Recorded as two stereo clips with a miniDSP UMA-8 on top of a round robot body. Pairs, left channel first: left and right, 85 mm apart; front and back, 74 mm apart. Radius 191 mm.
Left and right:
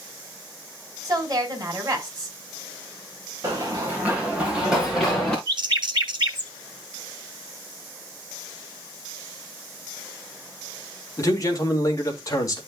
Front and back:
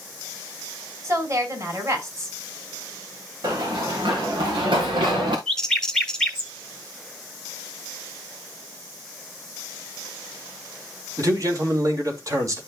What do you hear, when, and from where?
1.0 s a woman speaking: 135° right, 4.5 m
3.4 s running footsteps: 150° right, 4 m; by 5.4 s 170° left, 4 m
5.5 s a bird: 85° right, 1.9 m
11.2 s a man speaking: 140° left, 3 m